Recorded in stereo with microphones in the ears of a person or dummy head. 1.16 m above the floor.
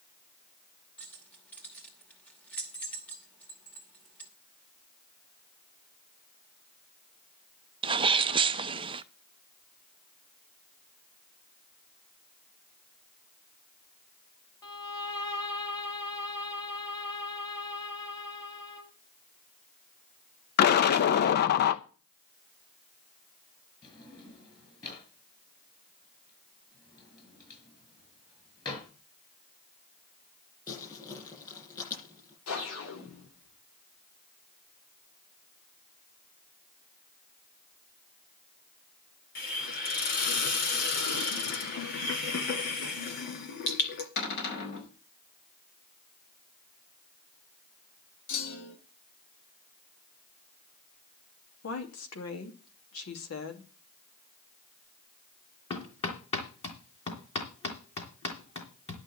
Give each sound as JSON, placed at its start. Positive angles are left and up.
{"t": 1.0, "sound": "keys jangling", "side_deg": 10, "distance_m": 2.0}
{"t": 7.8, "sound": "a sneeze", "side_deg": -20, "distance_m": 0.5}
{"t": 14.6, "sound": "a violin", "side_deg": 20, "distance_m": 1.4}
{"t": 20.6, "sound": "an explosion", "side_deg": 55, "distance_m": 0.7}
{"t": 23.8, "sound": "a drawer", "side_deg": 25, "distance_m": 5.5}
{"t": 30.7, "sound": "crumpling", "side_deg": 25, "distance_m": 8.0}
{"t": 32.5, "sound": "a whoosh", "side_deg": 75, "distance_m": 2.5}
{"t": 39.4, "sound": "a hiss", "side_deg": 50, "distance_m": 2.5}
{"t": 44.2, "sound": "a cupboard door", "side_deg": 60, "distance_m": 5.0}
{"t": 48.3, "sound": "a clunk", "side_deg": 70, "distance_m": 2.5}
{"t": 51.6, "sound": "a woman speaking", "side_deg": 75, "distance_m": 2.5}
{"t": 55.7, "sound": "hammering", "side_deg": 35, "distance_m": 3.5}